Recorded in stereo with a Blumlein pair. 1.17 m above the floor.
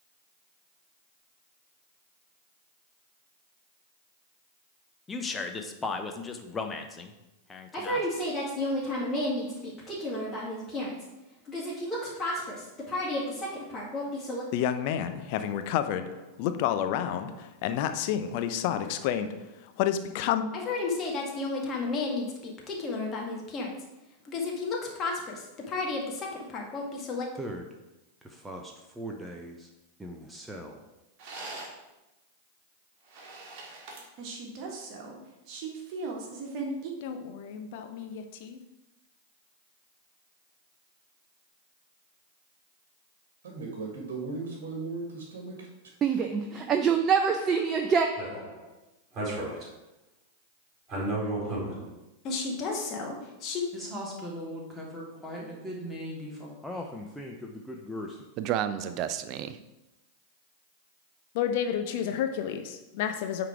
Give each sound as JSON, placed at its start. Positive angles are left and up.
{"t": 5.1, "sound": "a man speaking", "azimuth_deg": 15, "distance_m": 0.9}
{"t": 7.7, "sound": "a woman speaking", "azimuth_deg": 20, "distance_m": 2.5}
{"t": 14.5, "sound": "a man speaking", "azimuth_deg": 45, "distance_m": 0.6}
{"t": 20.5, "sound": "a woman speaking", "azimuth_deg": 25, "distance_m": 1.8}
{"t": 27.4, "sound": "a man speaking", "azimuth_deg": -5, "distance_m": 0.8}
{"t": 31.2, "sound": "a rattle", "azimuth_deg": -40, "distance_m": 1.8}
{"t": 34.2, "sound": "a woman speaking", "azimuth_deg": -40, "distance_m": 1.7}
{"t": 37.0, "sound": "a woman speaking", "azimuth_deg": 50, "distance_m": 0.9}
{"t": 43.4, "sound": "a man speaking", "azimuth_deg": -55, "distance_m": 1.8}
{"t": 46.0, "sound": "a shout", "azimuth_deg": -25, "distance_m": 0.6}
{"t": 48.2, "sound": "a man speaking", "azimuth_deg": -30, "distance_m": 3.5}
{"t": 52.2, "sound": "a woman speaking", "azimuth_deg": 35, "distance_m": 1.8}
{"t": 53.7, "sound": "a woman speaking", "azimuth_deg": -5, "distance_m": 3.0}
{"t": 56.6, "sound": "a man speaking", "azimuth_deg": 5, "distance_m": 0.7}
{"t": 58.4, "sound": "a man speaking", "azimuth_deg": -40, "distance_m": 0.6}
{"t": 61.4, "sound": "a woman speaking", "azimuth_deg": 50, "distance_m": 0.6}